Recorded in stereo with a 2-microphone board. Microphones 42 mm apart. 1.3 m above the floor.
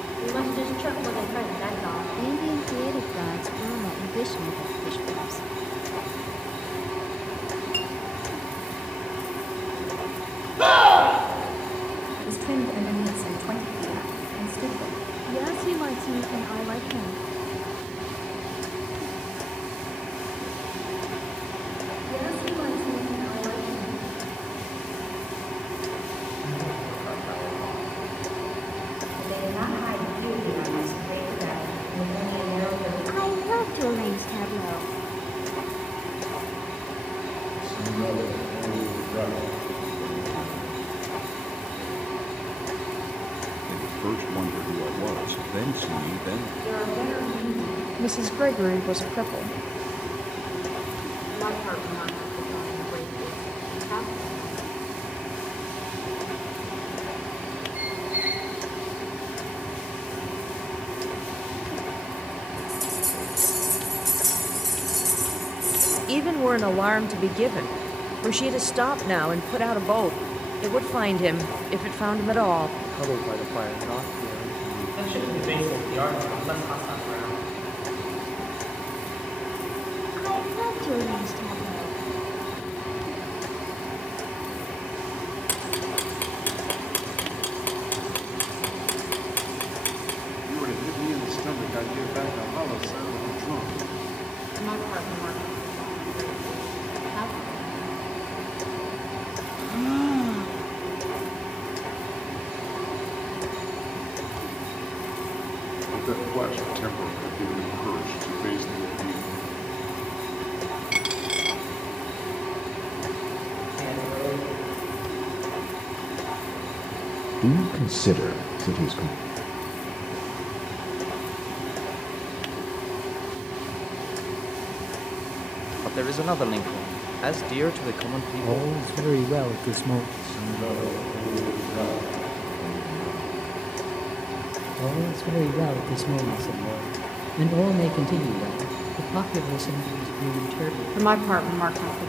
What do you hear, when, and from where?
0.2 s a woman speaking: 25° left (ahead or behind), 5.5 m
2.2 s a woman speaking: 10° left (ahead or behind), 0.5 m
7.7 s a clink: 65° left (ahead or behind), 1.1 m
10.6 s a scream: 25° right (ahead or behind), 4 m
12.2 s a woman speaking: 60° right (ahead or behind), 2.5 m
15.3 s a woman speaking: 20° right (ahead or behind), 1.1 m
22.1 s a woman speaking: 50° right (ahead or behind), 6 m
26.4 s a man speaking: 70° left (ahead or behind), 5.5 m
29.2 s a woman speaking: 80° right, 7.5 m
33.1 s a woman speaking: 50° left (ahead or behind), 1.3 m
37.5 s a man speaking: 20° right (ahead or behind), 7 m
43.7 s a man speaking: 60° right (ahead or behind), 0.9 m
46.6 s a woman speaking: 20° right (ahead or behind), 4.5 m
48.0 s a woman speaking: 20° right (ahead or behind), 1.0 m
51.3 s a woman speaking: 65° left (ahead or behind), 5 m
57.8 s a squeak: 45° right (ahead or behind), 4 m
62.6 s a bell: centre (ahead or behind), 2.5 m
66.1 s a woman speaking: 15° right (ahead or behind), 0.7 m
72.8 s a man speaking: 15° left (ahead or behind), 0.7 m
75.0 s a man speaking: 40° right (ahead or behind), 7.5 m
80.2 s a woman speaking: 5° right (ahead or behind), 2 m
85.5 s ticking: 45° left (ahead or behind), 4.5 m
90.4 s a man speaking: 20° right (ahead or behind), 2.5 m
94.6 s a woman speaking: 5° right (ahead or behind), 6 m
99.5 s a blender: 5° right (ahead or behind), 0.8 m
105.9 s a man speaking: 35° left (ahead or behind), 3 m
110.9 s a dropped coin: 20° right (ahead or behind), 0.7 m
113.8 s a man speaking: 85° right, 6.5 m
117.4 s a man speaking: 15° left (ahead or behind), 0.8 m
125.8 s a man speaking: 20° left (ahead or behind), 0.6 m
128.4 s a man speaking: 65° right (ahead or behind), 0.6 m
130.1 s a man speaking: 20° left (ahead or behind), 7.5 m
134.8 s a man speaking: 5° left (ahead or behind), 1.4 m
140.9 s a woman speaking: 65° right (ahead or behind), 1.6 m